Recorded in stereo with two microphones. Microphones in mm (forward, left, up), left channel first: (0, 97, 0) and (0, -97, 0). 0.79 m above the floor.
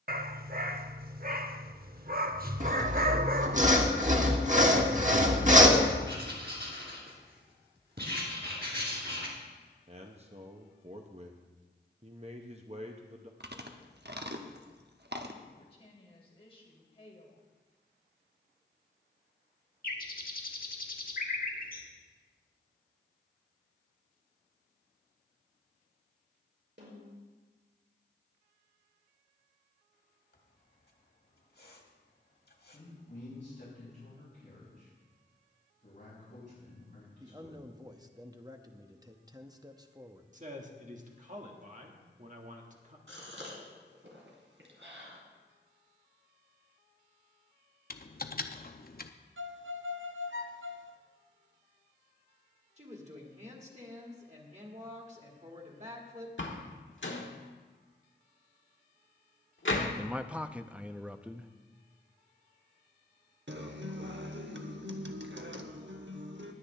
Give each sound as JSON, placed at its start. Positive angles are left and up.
{"t": 0.1, "sound": "a dog barking", "side_deg": -50, "distance_m": 0.6}
{"t": 2.6, "sound": "sawing", "side_deg": -40, "distance_m": 1.3}
{"t": 6.1, "sound": "writing", "side_deg": -60, "distance_m": 3.0}
{"t": 9.9, "sound": "a man speaking", "side_deg": -35, "distance_m": 0.7}
{"t": 13.4, "sound": "chewing", "side_deg": -60, "distance_m": 0.9}
{"t": 15.6, "sound": "a woman speaking", "side_deg": 30, "distance_m": 3.0}
{"t": 19.8, "sound": "a bird", "side_deg": 50, "distance_m": 1.5}
{"t": 26.8, "sound": "a snare drum", "side_deg": -65, "distance_m": 5.0}
{"t": 30.3, "sound": "a squeak", "side_deg": 55, "distance_m": 1.5}
{"t": 32.7, "sound": "a man speaking", "side_deg": 40, "distance_m": 6.5}
{"t": 37.2, "sound": "a man speaking", "side_deg": -20, "distance_m": 0.8}
{"t": 40.3, "sound": "a man speaking", "side_deg": -40, "distance_m": 1.6}
{"t": 43.1, "sound": "a gasp", "side_deg": -80, "distance_m": 2.5}
{"t": 47.9, "sound": "typing on a keyboard", "side_deg": 50, "distance_m": 0.6}
{"t": 49.4, "sound": "a violin", "side_deg": -85, "distance_m": 0.5}
{"t": 52.8, "sound": "a woman speaking", "side_deg": -35, "distance_m": 2.0}
{"t": 56.4, "sound": "a door slam", "side_deg": 75, "distance_m": 1.3}
{"t": 60.0, "sound": "a man speaking", "side_deg": -5, "distance_m": 0.5}
{"t": 63.5, "sound": "a guitar", "side_deg": -70, "distance_m": 0.9}